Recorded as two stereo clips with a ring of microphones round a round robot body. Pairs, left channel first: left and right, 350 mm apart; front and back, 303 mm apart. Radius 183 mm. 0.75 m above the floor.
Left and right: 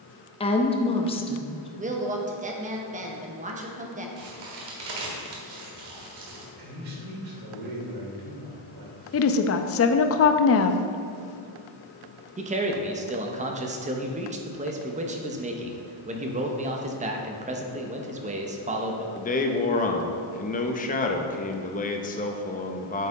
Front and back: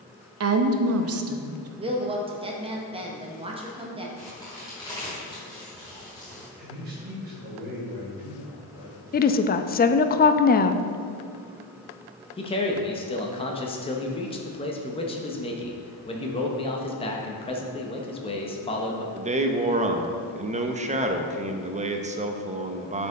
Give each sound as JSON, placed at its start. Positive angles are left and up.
{"t": 0.4, "sound": "a woman speaking", "azimuth_deg": 160, "distance_m": 0.7}
{"t": 1.8, "sound": "a woman speaking", "azimuth_deg": -130, "distance_m": 0.9}
{"t": 4.2, "sound": "a crack", "azimuth_deg": -80, "distance_m": 1.7}
{"t": 6.6, "sound": "a man speaking", "azimuth_deg": -115, "distance_m": 2.5}
{"t": 9.1, "sound": "a woman speaking", "azimuth_deg": 55, "distance_m": 0.5}
{"t": 12.4, "sound": "a man speaking", "azimuth_deg": -45, "distance_m": 0.8}
{"t": 19.1, "sound": "a man speaking", "azimuth_deg": 135, "distance_m": 0.7}